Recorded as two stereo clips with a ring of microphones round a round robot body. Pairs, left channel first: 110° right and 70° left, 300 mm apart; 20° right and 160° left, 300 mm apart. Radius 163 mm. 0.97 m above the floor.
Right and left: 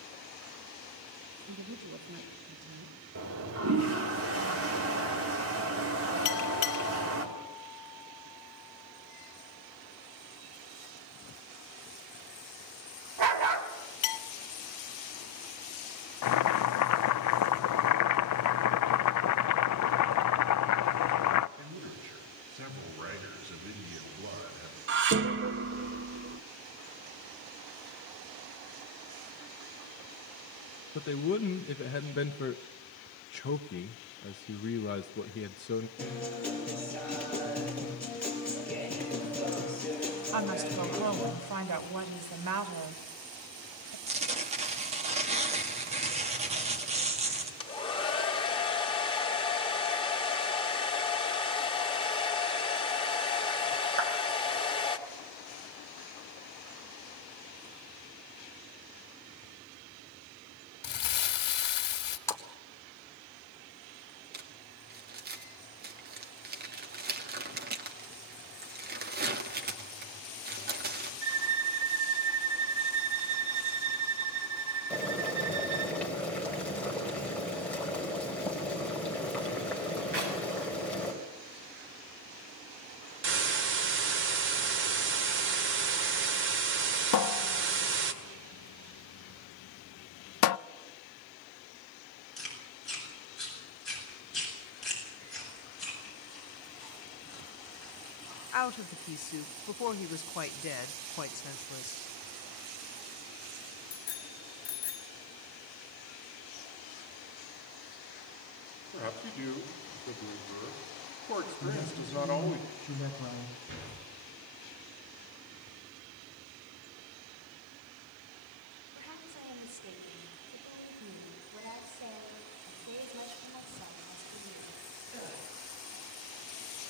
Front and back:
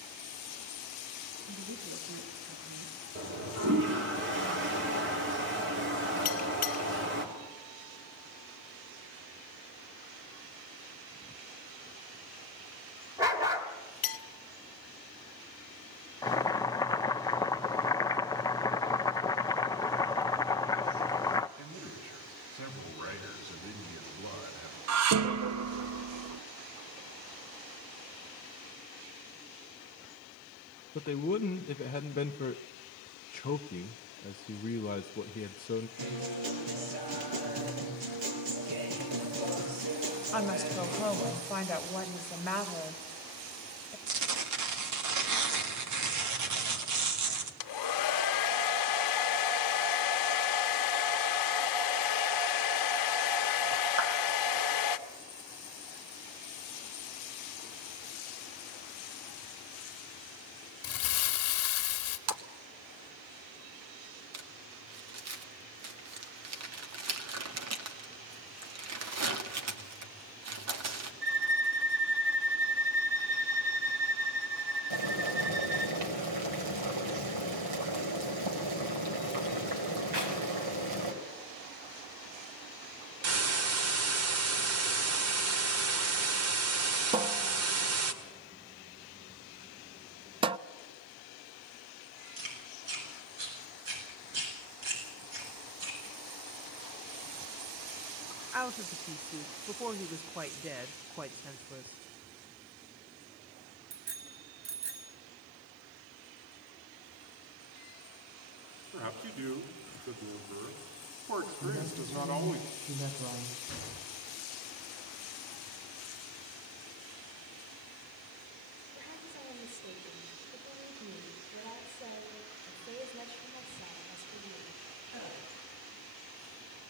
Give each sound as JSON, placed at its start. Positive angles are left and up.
{"t": 1.5, "sound": "a woman speaking", "azimuth_deg": 115, "distance_m": 2.5}
{"t": 3.1, "sound": "a toilet flushing", "azimuth_deg": 110, "distance_m": 4.0}
{"t": 6.2, "sound": "a bell", "azimuth_deg": -85, "distance_m": 1.1}
{"t": 13.2, "sound": "a dog barking", "azimuth_deg": 80, "distance_m": 2.0}
{"t": 16.2, "sound": "boiling", "azimuth_deg": -100, "distance_m": 0.6}
{"t": 21.6, "sound": "a man speaking", "azimuth_deg": 120, "distance_m": 4.5}
{"t": 24.9, "sound": "dishes clattering", "azimuth_deg": 120, "distance_m": 0.7}
{"t": 30.9, "sound": "a man speaking", "azimuth_deg": -75, "distance_m": 0.7}
{"t": 36.0, "sound": "a guitar", "azimuth_deg": 160, "distance_m": 5.0}
{"t": 40.3, "sound": "a woman speaking", "azimuth_deg": 65, "distance_m": 2.0}
{"t": 44.1, "sound": "tearing paper", "azimuth_deg": 135, "distance_m": 1.7}
{"t": 47.6, "sound": "a hair dryer", "azimuth_deg": -40, "distance_m": 0.9}
{"t": 54.0, "sound": "a clap", "azimuth_deg": 120, "distance_m": 4.0}
{"t": 60.8, "sound": "crumpling", "azimuth_deg": -60, "distance_m": 1.4}
{"t": 62.3, "sound": "a splash", "azimuth_deg": 170, "distance_m": 1.8}
{"t": 64.3, "sound": "crumpling", "azimuth_deg": 125, "distance_m": 1.9}
{"t": 71.2, "sound": "a violin", "azimuth_deg": 110, "distance_m": 5.0}
{"t": 74.9, "sound": "boiling", "azimuth_deg": 160, "distance_m": 3.5}
{"t": 80.1, "sound": "a clap", "azimuth_deg": 125, "distance_m": 8.0}
{"t": 83.2, "sound": "a hiss", "azimuth_deg": 115, "distance_m": 1.6}
{"t": 87.1, "sound": "a cupboard door", "azimuth_deg": -130, "distance_m": 0.5}
{"t": 92.4, "sound": "chewing", "azimuth_deg": 160, "distance_m": 9.0}
{"t": 98.5, "sound": "a woman speaking", "azimuth_deg": -120, "distance_m": 0.5}
{"t": 103.9, "sound": "a bicycle bell", "azimuth_deg": -170, "distance_m": 3.0}
{"t": 108.9, "sound": "a man speaking", "azimuth_deg": -165, "distance_m": 2.5}
{"t": 111.6, "sound": "a woman speaking", "azimuth_deg": -145, "distance_m": 2.0}
{"t": 113.7, "sound": "a door slam", "azimuth_deg": 120, "distance_m": 7.5}
{"t": 119.0, "sound": "a woman speaking", "azimuth_deg": 105, "distance_m": 4.5}
{"t": 125.1, "sound": "a gasp", "azimuth_deg": 125, "distance_m": 7.0}